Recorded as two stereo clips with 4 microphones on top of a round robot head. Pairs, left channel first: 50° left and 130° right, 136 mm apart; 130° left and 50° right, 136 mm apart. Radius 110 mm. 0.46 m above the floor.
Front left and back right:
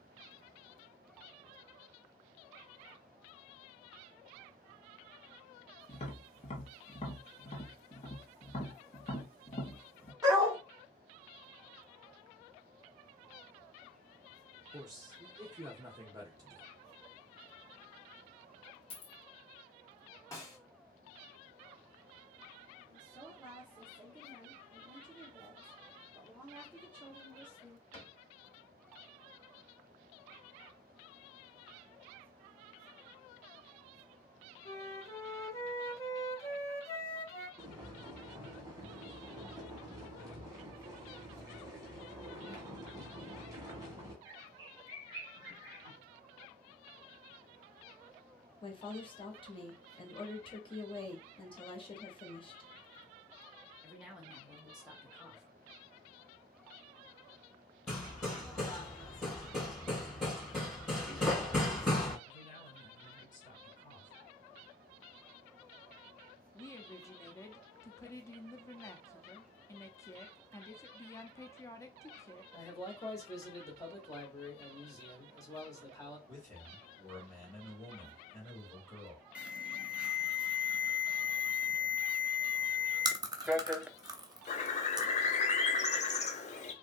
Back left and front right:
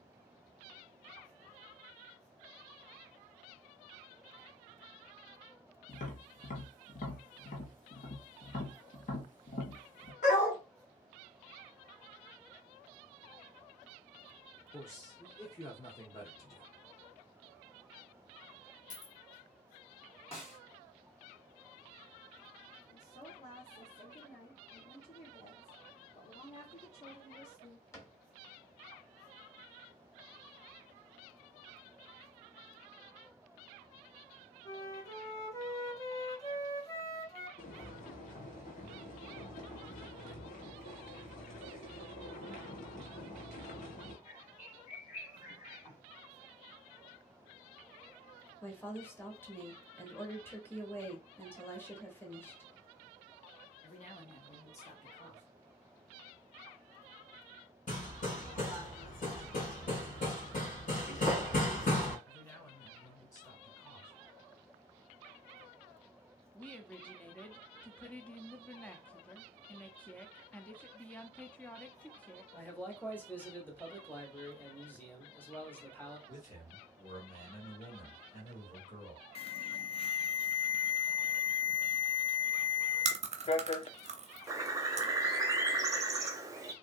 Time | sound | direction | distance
5.9 | tapping | 100° left | 0.9 m
10.2 | a dog barking | 165° left | 1.4 m
14.7 | a man speaking | straight behind | 1.0 m
18.9 | a dropped coin | 100° left | 0.7 m
20.3 | a snare drum | 110° left | 1.9 m
22.9 | a woman speaking | 155° left | 1.1 m
27.9 | a cupboard door | 70° left | 1.6 m
34.6 | a flute | 95° left | 1.2 m
37.6 | boiling | 165° left | 1.1 m
44.2 | a bird | 170° left | 1.5 m
48.6 | a woman speaking | 65° left | 1.4 m
53.8 | a man speaking | 145° left | 1.5 m
57.9 | hammering | 140° left | 2 m
62.3 | a man speaking | 65° left | 1.7 m
66.5 | a woman speaking | 65° left | 0.7 m
72.5 | a man speaking | 70° left | 1.5 m
76.3 | a man speaking | 125° left | 2 m
79.3 | an alarm | 150° left | 0.5 m
83.0 | chewing | 75° right | 0.7 m
84.5 | a bird | 15° left | 0.6 m